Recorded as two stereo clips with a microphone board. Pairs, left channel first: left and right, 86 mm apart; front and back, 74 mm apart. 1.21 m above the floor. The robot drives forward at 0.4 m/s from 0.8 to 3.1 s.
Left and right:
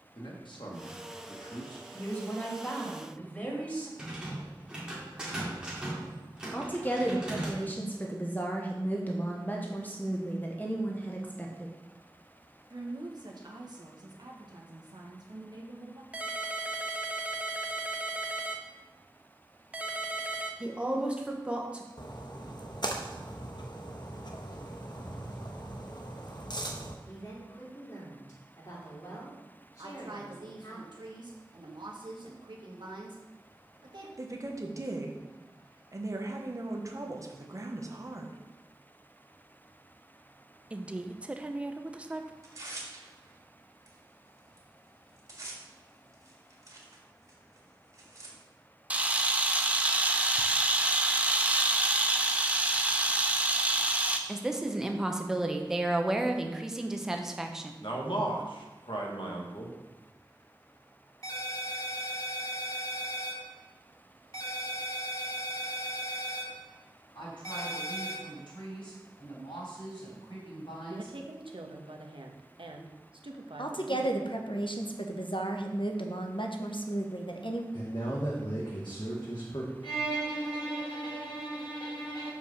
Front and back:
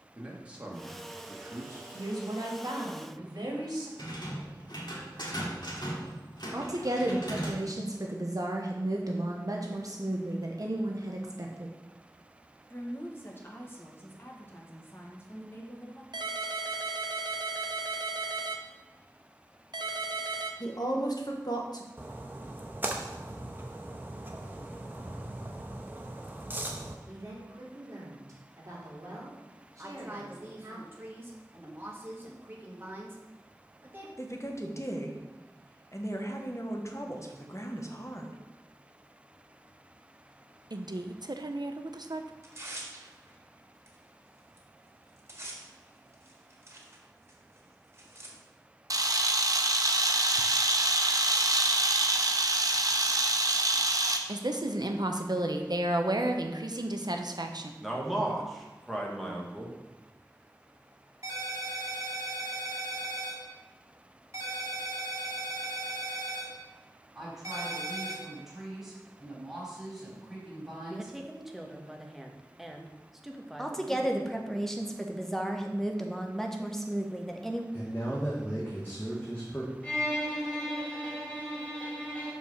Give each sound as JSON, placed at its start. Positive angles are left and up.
{"t": 0.1, "sound": "a man speaking", "azimuth_deg": 110, "distance_m": 1.5}
{"t": 1.9, "sound": "a woman speaking", "azimuth_deg": 155, "distance_m": 1.8}
{"t": 4.0, "sound": "a rattle", "azimuth_deg": -10, "distance_m": 1.7}
{"t": 6.5, "sound": "a woman speaking", "azimuth_deg": 155, "distance_m": 0.8}
{"t": 12.7, "sound": "a woman speaking", "azimuth_deg": -60, "distance_m": 1.4}
{"t": 16.1, "sound": "a ringtone", "azimuth_deg": -165, "distance_m": 0.6}
{"t": 20.6, "sound": "a woman speaking", "azimuth_deg": -15, "distance_m": 1.2}
{"t": 22.0, "sound": "a splash", "azimuth_deg": 120, "distance_m": 0.8}
{"t": 27.1, "sound": "a woman speaking", "azimuth_deg": 135, "distance_m": 3.0}
{"t": 29.8, "sound": "a woman speaking", "azimuth_deg": -120, "distance_m": 1.4}
{"t": 34.2, "sound": "a woman speaking", "azimuth_deg": -45, "distance_m": 1.0}
{"t": 40.7, "sound": "a woman speaking", "azimuth_deg": -165, "distance_m": 0.6}
{"t": 42.4, "sound": "tearing paper", "azimuth_deg": -135, "distance_m": 1.6}
{"t": 48.9, "sound": "a camera shutter", "azimuth_deg": -160, "distance_m": 0.6}
{"t": 54.3, "sound": "a woman speaking", "azimuth_deg": -175, "distance_m": 0.8}
{"t": 57.8, "sound": "a man speaking", "azimuth_deg": 90, "distance_m": 1.4}
{"t": 61.2, "sound": "a ringtone", "azimuth_deg": 135, "distance_m": 3.0}
{"t": 67.2, "sound": "a woman speaking", "azimuth_deg": 95, "distance_m": 3.0}
{"t": 70.9, "sound": "a woman speaking", "azimuth_deg": -95, "distance_m": 1.0}
{"t": 73.6, "sound": "a woman speaking", "azimuth_deg": 85, "distance_m": 0.8}
{"t": 77.7, "sound": "a man speaking", "azimuth_deg": 60, "distance_m": 1.1}
{"t": 79.8, "sound": "a violin", "azimuth_deg": 75, "distance_m": 3.5}